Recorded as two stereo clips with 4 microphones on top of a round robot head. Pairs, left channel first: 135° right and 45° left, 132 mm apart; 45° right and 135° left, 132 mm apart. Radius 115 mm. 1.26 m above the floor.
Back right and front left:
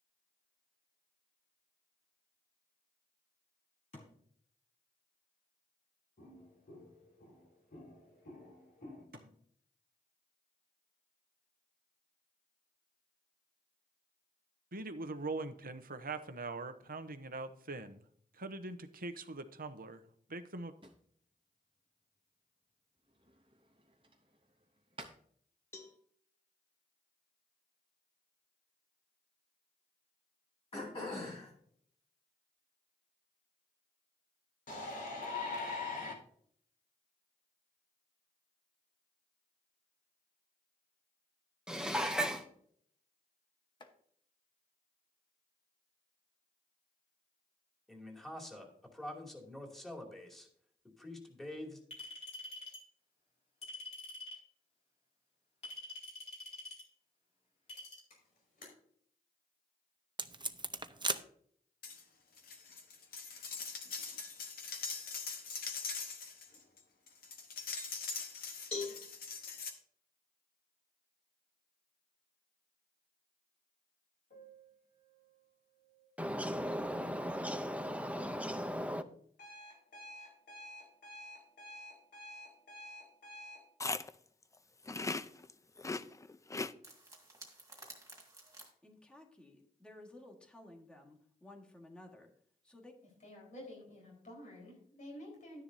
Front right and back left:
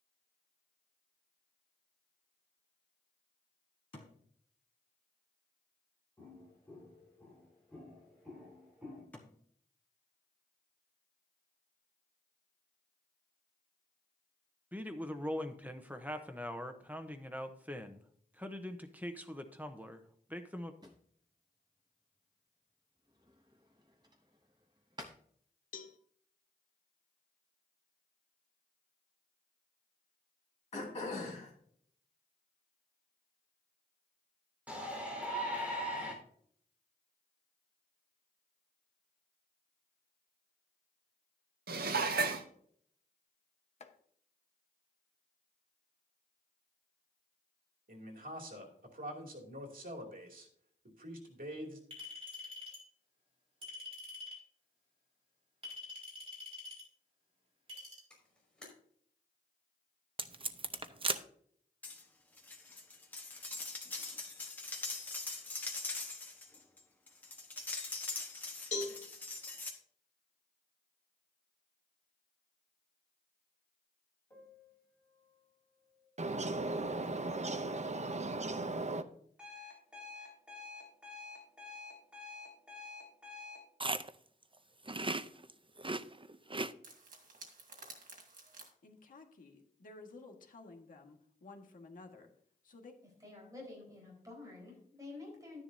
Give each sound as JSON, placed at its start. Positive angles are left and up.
{"t": 3.9, "sound": "a thud", "azimuth_deg": -90, "distance_m": 1.8}
{"t": 6.2, "sound": "footsteps", "azimuth_deg": -115, "distance_m": 7.5}
{"t": 9.1, "sound": "a thud", "azimuth_deg": 35, "distance_m": 1.0}
{"t": 14.7, "sound": "a man speaking", "azimuth_deg": 55, "distance_m": 0.7}
{"t": 20.8, "sound": "a drawer", "azimuth_deg": 80, "distance_m": 0.6}
{"t": 25.7, "sound": "a cowbell", "azimuth_deg": -65, "distance_m": 0.7}
{"t": 30.7, "sound": "throat clearing", "azimuth_deg": -85, "distance_m": 3.5}
{"t": 34.7, "sound": "a shout", "azimuth_deg": -145, "distance_m": 4.5}
{"t": 41.7, "sound": "dishes clattering", "azimuth_deg": 130, "distance_m": 0.6}
{"t": 43.8, "sound": "chopping", "azimuth_deg": -80, "distance_m": 1.1}
{"t": 47.9, "sound": "a man speaking", "azimuth_deg": 135, "distance_m": 2.5}
{"t": 51.9, "sound": "a clink", "azimuth_deg": -175, "distance_m": 5.0}
{"t": 58.1, "sound": "a camera shutter", "azimuth_deg": -130, "distance_m": 5.5}
{"t": 60.2, "sound": "tape being pulled", "azimuth_deg": 95, "distance_m": 0.8}
{"t": 61.8, "sound": "cutlery clinking", "azimuth_deg": -120, "distance_m": 0.9}
{"t": 68.7, "sound": "a cowbell", "azimuth_deg": -85, "distance_m": 3.0}
{"t": 74.3, "sound": "a piano", "azimuth_deg": -115, "distance_m": 3.5}
{"t": 76.2, "sound": "a bird", "azimuth_deg": 120, "distance_m": 0.7}
{"t": 79.4, "sound": "an alarm clock", "azimuth_deg": -140, "distance_m": 4.5}
{"t": 83.8, "sound": "chewing", "azimuth_deg": 165, "distance_m": 0.6}
{"t": 86.8, "sound": "frying", "azimuth_deg": 110, "distance_m": 2.0}
{"t": 88.8, "sound": "a woman speaking", "azimuth_deg": -55, "distance_m": 1.7}
{"t": 93.0, "sound": "a woman speaking", "azimuth_deg": -160, "distance_m": 4.0}